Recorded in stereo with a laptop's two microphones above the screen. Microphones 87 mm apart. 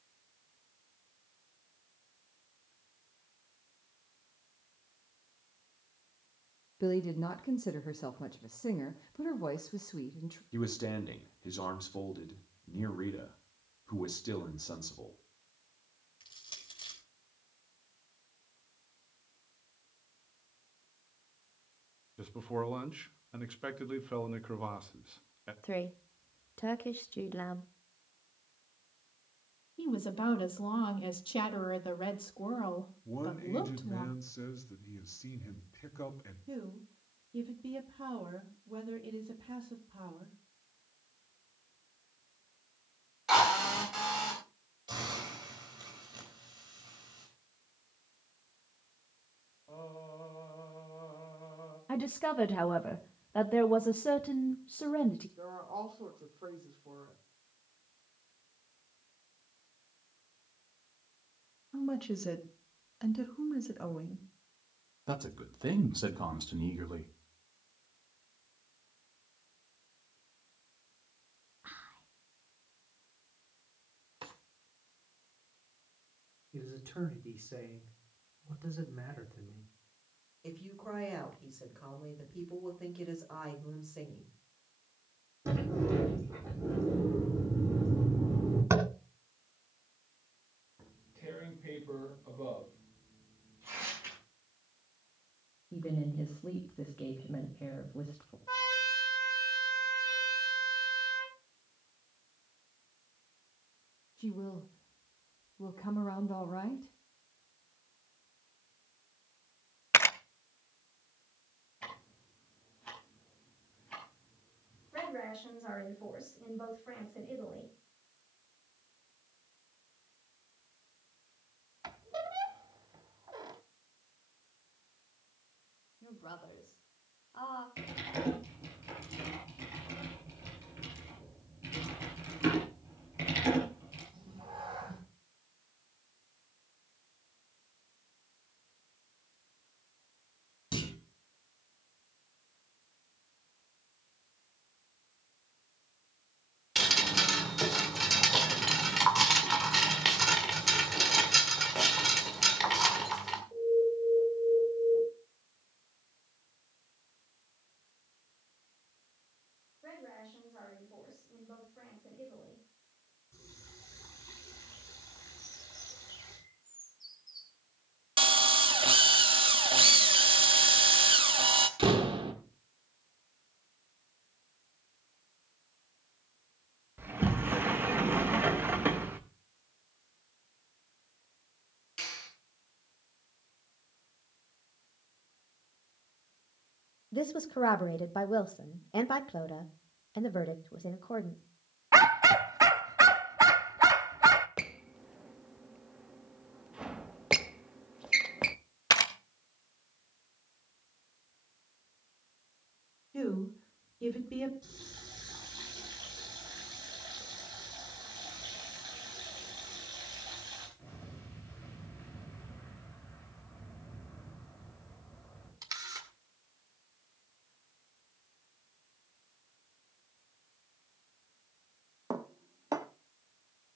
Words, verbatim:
Billy did not consider herself much of a singer, but her voice was sweet and true. He was standing, his arms folded, near Rita, who was still insensible. Just before lunch, unexpectedly fell into crevasses. At Three. Turkish stewed lamb. He was about as long as Chatterer the red squirrel. One aged man long. says that he has seen him pick up and... Who, if it be a power, whether it is a passive power... I discovered, however, that there was a certain serenity. There are all sorts of phrases for it. How much is it, and to whom is it owing? That's a good thing, said Coniston eagerly. It is eternity saying, what does it matter to me? If you cry out, he said calmly, the people will think it is I who am singing. Tearing paper above. Even in his sleep, this gave him an air of wistful. She will, will come around all right? Bread rations are enforced in both France and Italy. Your brothers. Ah. Bread rations are enforced in both France and Italy. This was corroborated by Wilson and by Clodagh, and the verdict was in accordance. Who, if it be a...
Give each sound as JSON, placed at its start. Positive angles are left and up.
{"t": 6.8, "sound": "a woman speaking", "side_deg": 45, "distance_m": 0.7}
{"t": 10.5, "sound": "a man speaking", "side_deg": 45, "distance_m": 1.6}
{"t": 16.2, "sound": "crushing", "side_deg": 75, "distance_m": 4.5}
{"t": 22.2, "sound": "a man speaking", "side_deg": -15, "distance_m": 0.9}
{"t": 25.6, "sound": "a woman speaking", "side_deg": 25, "distance_m": 1.2}
{"t": 29.8, "sound": "a woman speaking", "side_deg": 75, "distance_m": 1.6}
{"t": 33.0, "sound": "a man speaking", "side_deg": 35, "distance_m": 2.0}
{"t": 36.5, "sound": "a woman speaking", "side_deg": -70, "distance_m": 2.0}
{"t": 43.3, "sound": "a drill", "side_deg": -5, "distance_m": 6.0}
{"t": 44.9, "sound": "a hiss", "side_deg": -55, "distance_m": 5.0}
{"t": 49.7, "sound": "singing", "side_deg": 35, "distance_m": 5.0}
{"t": 51.9, "sound": "a woman speaking", "side_deg": 20, "distance_m": 1.1}
{"t": 55.4, "sound": "a woman speaking", "side_deg": -65, "distance_m": 2.5}
{"t": 61.7, "sound": "a woman speaking", "side_deg": 5, "distance_m": 1.2}
{"t": 65.1, "sound": "a man speaking", "side_deg": -55, "distance_m": 1.2}
{"t": 71.6, "sound": "whispering", "side_deg": -20, "distance_m": 0.7}
{"t": 74.2, "sound": "a drawer", "side_deg": -85, "distance_m": 2.0}
{"t": 76.5, "sound": "a man speaking", "side_deg": -30, "distance_m": 2.0}
{"t": 80.4, "sound": "a woman speaking", "side_deg": -5, "distance_m": 3.5}
{"t": 85.5, "sound": "a sliding door", "side_deg": -30, "distance_m": 9.5}
{"t": 88.7, "sound": "tapping", "side_deg": -30, "distance_m": 1.4}
{"t": 90.8, "sound": "tearing paper", "side_deg": -30, "distance_m": 5.0}
{"t": 95.7, "sound": "a woman speaking", "side_deg": 20, "distance_m": 1.6}
{"t": 98.5, "sound": "a trumpet", "side_deg": 45, "distance_m": 2.5}
{"t": 104.2, "sound": "a woman speaking", "side_deg": 50, "distance_m": 1.2}
{"t": 109.9, "sound": "a camera shutter", "side_deg": 30, "distance_m": 0.5}
{"t": 111.8, "sound": "ticking", "side_deg": 10, "distance_m": 5.0}
{"t": 114.9, "sound": "a woman speaking", "side_deg": -10, "distance_m": 9.0}
{"t": 121.8, "sound": "a squeak", "side_deg": -50, "distance_m": 0.6}
{"t": 126.0, "sound": "a woman speaking", "side_deg": 75, "distance_m": 3.0}
{"t": 127.8, "sound": "typing on a keyboard", "side_deg": -35, "distance_m": 5.0}
{"t": 134.1, "sound": "a cat meowing", "side_deg": -70, "distance_m": 3.0}
{"t": 140.7, "sound": "a clunk", "side_deg": 70, "distance_m": 5.0}
{"t": 146.8, "sound": "dripping", "side_deg": 0, "distance_m": 1.8}
{"t": 153.5, "sound": "an alarm", "side_deg": -15, "distance_m": 8.0}
{"t": 159.8, "sound": "a woman speaking", "side_deg": 0, "distance_m": 5.5}
{"t": 163.3, "sound": "a running tap", "side_deg": 25, "distance_m": 6.0}
{"t": 165.4, "sound": "a bird", "side_deg": 45, "distance_m": 4.5}
{"t": 168.2, "sound": "a drill", "side_deg": -80, "distance_m": 0.9}
{"t": 171.8, "sound": "a door slam", "side_deg": -75, "distance_m": 1.6}
{"t": 177.0, "sound": "a sliding door", "side_deg": -25, "distance_m": 0.9}
{"t": 182.0, "sound": "a clap", "side_deg": 5, "distance_m": 8.5}
{"t": 187.1, "sound": "a woman speaking", "side_deg": 60, "distance_m": 1.0}
{"t": 191.9, "sound": "a dog barking", "side_deg": -40, "distance_m": 0.5}
{"t": 194.6, "sound": "a squeak", "side_deg": -10, "distance_m": 0.6}
{"t": 198.9, "sound": "a camera shutter", "side_deg": 45, "distance_m": 0.8}
{"t": 203.1, "sound": "a woman speaking", "side_deg": 10, "distance_m": 2.5}
{"t": 204.6, "sound": "a running tap", "side_deg": -55, "distance_m": 4.0}
{"t": 210.8, "sound": "an explosion", "side_deg": 15, "distance_m": 7.0}
{"t": 215.6, "sound": "a camera shutter", "side_deg": -40, "distance_m": 2.5}
{"t": 222.1, "sound": "dishes clattering", "side_deg": -40, "distance_m": 0.8}